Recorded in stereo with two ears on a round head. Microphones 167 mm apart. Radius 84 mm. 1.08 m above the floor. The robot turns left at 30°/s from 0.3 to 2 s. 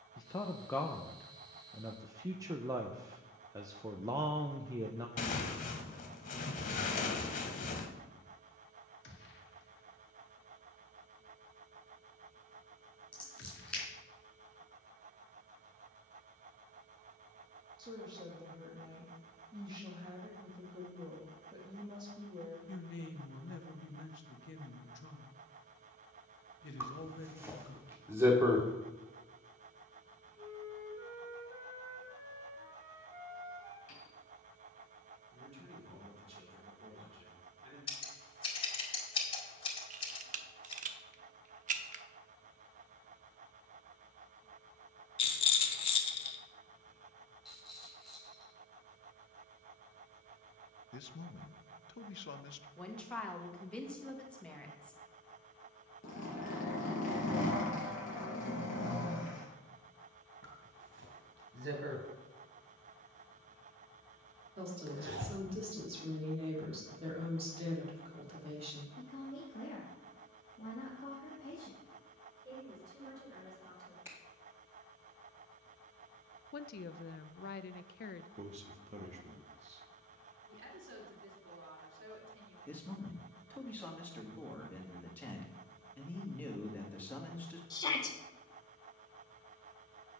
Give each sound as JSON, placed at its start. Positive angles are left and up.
{"t": 0.2, "sound": "a man speaking", "azimuth_deg": 25, "distance_m": 0.6}
{"t": 5.2, "sound": "tearing paper", "side_deg": 45, "distance_m": 1.4}
{"t": 9.0, "sound": "a gunshot", "side_deg": 65, "distance_m": 1.8}
{"t": 13.1, "sound": "scissors", "side_deg": 5, "distance_m": 4.0}
{"t": 17.8, "sound": "a woman speaking", "side_deg": -25, "distance_m": 2.0}
{"t": 22.7, "sound": "a man speaking", "side_deg": 65, "distance_m": 1.4}
{"t": 26.8, "sound": "a zipper", "side_deg": -15, "distance_m": 1.4}
{"t": 30.4, "sound": "a flute", "side_deg": -20, "distance_m": 1.9}
{"t": 33.9, "sound": "a piano", "side_deg": 40, "distance_m": 3.5}
{"t": 35.3, "sound": "a man speaking", "side_deg": -35, "distance_m": 4.0}
{"t": 37.9, "sound": "scissors", "side_deg": 30, "distance_m": 2.0}
{"t": 39.9, "sound": "a camera shutter", "side_deg": -40, "distance_m": 0.8}
{"t": 45.2, "sound": "a rattle", "side_deg": 30, "distance_m": 1.1}
{"t": 47.5, "sound": "a rattle", "side_deg": 0, "distance_m": 3.5}
{"t": 50.9, "sound": "a man speaking", "side_deg": 65, "distance_m": 0.7}
{"t": 52.8, "sound": "a woman speaking", "side_deg": 5, "distance_m": 1.5}
{"t": 56.0, "sound": "a zipper", "side_deg": 45, "distance_m": 4.5}
{"t": 60.4, "sound": "a zipper", "side_deg": -70, "distance_m": 2.5}
{"t": 64.6, "sound": "a woman speaking", "side_deg": -35, "distance_m": 2.5}
{"t": 69.0, "sound": "a woman speaking", "side_deg": 40, "distance_m": 1.9}
{"t": 72.5, "sound": "a woman speaking", "side_deg": -20, "distance_m": 3.5}
{"t": 74.0, "sound": "a finger snap", "side_deg": -15, "distance_m": 2.0}
{"t": 76.5, "sound": "a woman speaking", "side_deg": 55, "distance_m": 0.5}
{"t": 78.4, "sound": "a man speaking", "side_deg": -40, "distance_m": 1.0}
{"t": 80.5, "sound": "a woman speaking", "side_deg": -70, "distance_m": 2.5}
{"t": 82.7, "sound": "a man speaking", "side_deg": 10, "distance_m": 1.7}
{"t": 87.7, "sound": "a shout", "side_deg": 20, "distance_m": 1.6}